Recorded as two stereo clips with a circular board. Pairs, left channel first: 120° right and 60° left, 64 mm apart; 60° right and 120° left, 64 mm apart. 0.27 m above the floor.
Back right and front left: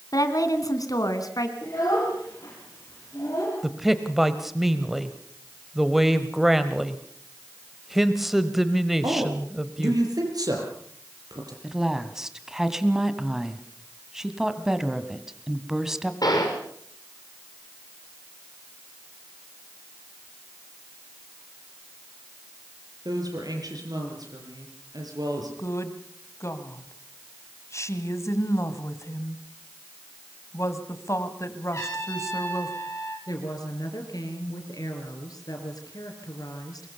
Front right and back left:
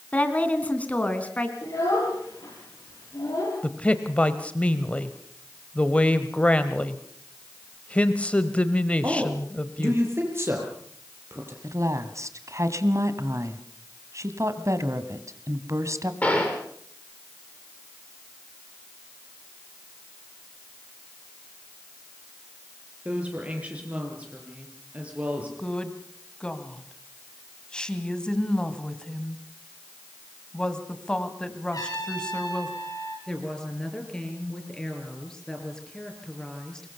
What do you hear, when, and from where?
0.1 s a woman speaking: 125° right, 2.5 m
1.6 s a child speaking: 75° right, 6.5 m
3.6 s a man speaking: 25° right, 1.2 m
9.0 s a man speaking: 70° left, 6 m
11.6 s a woman speaking: 140° left, 1.8 m
16.2 s a gunshot: 125° right, 6 m
23.1 s a woman speaking: 50° left, 6.5 m
25.6 s a woman speaking: 130° right, 2.0 m
31.7 s a trumpet: 75° right, 8.5 m
33.3 s a woman speaking: 135° right, 5 m